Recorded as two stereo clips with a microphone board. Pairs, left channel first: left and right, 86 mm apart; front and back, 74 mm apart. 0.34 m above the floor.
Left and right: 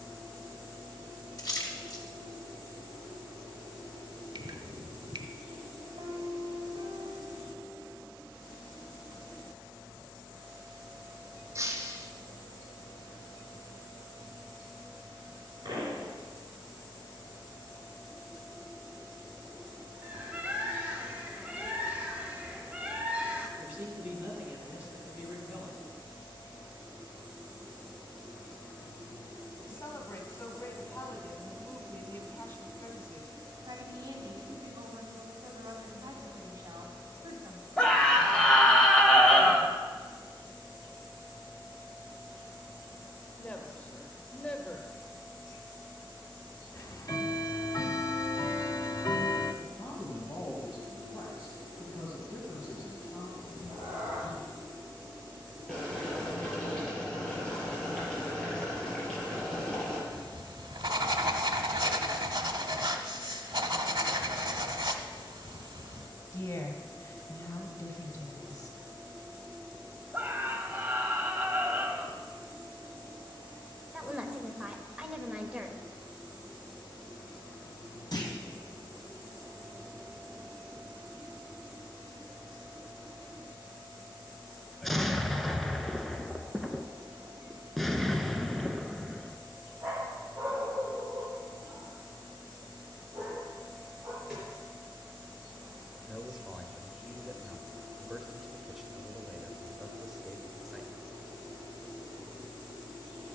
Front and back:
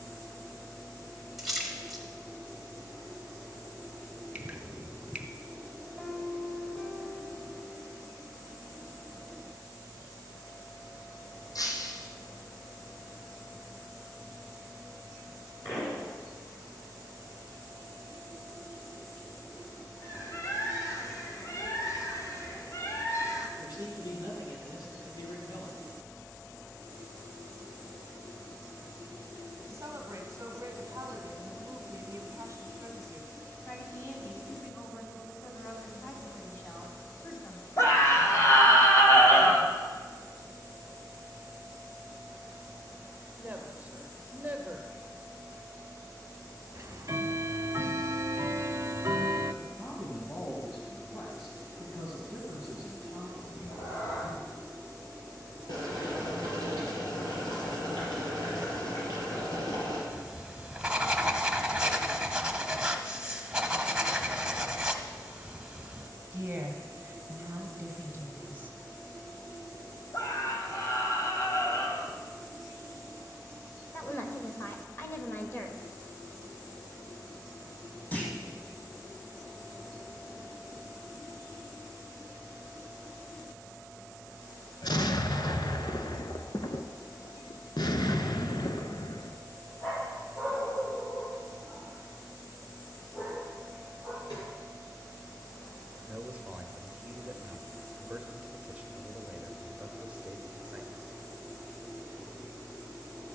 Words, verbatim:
Seems to be nothing in this that could be repellent. To celebrate so great a paladin, the fools may be of passion towards you. Frighten me and you, two people went to deliver up inside the pretty shell. Heard them. Never, sir. Never. Here, and how different it is. That will not signify. I never mind dirt. Snow was falling with a heated at mouth. He burst into the kitchen a little later in breathless state of excitement.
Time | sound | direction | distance
1.4 | a splash | 95° left | 2.0 m
4.3 | dripping | 105° right | 0.8 m
6.0 | a piano | 60° right | 4.5 m
11.6 | breaking glass | 35° right | 1.5 m
15.6 | a pop | 45° right | 5 m
20.0 | a bird | 20° right | 1.5 m
23.6 | a man speaking | 15° right | 3 m
29.6 | a woman speaking | 140° left | 1.5 m
33.6 | a woman speaking | 55° right | 2.5 m
37.8 | a scream | 15° left | 1.9 m
43.4 | a woman speaking | 145° left | 1.2 m
46.8 | ticking | 135° left | 0.6 m
49.6 | a man speaking | 45° left | 1.8 m
53.4 | a cat meowing | 20° right | 3 m
55.7 | boiling | 10° left | 4 m
60.1 | writing | 105° right | 0.9 m
66.3 | a woman speaking | 125° left | 1.7 m
70.1 | a scream | 20° right | 1.8 m
73.9 | a woman speaking | 15° right | 1.2 m
78.1 | a clunk | 65° left | 2.5 m
84.8 | an explosion | straight ahead | 0.7 m
89.8 | a dog barking | 20° right | 5.5 m
94.3 | a snare drum | 5° right | 6 m
96.1 | a man speaking | 170° right | 0.9 m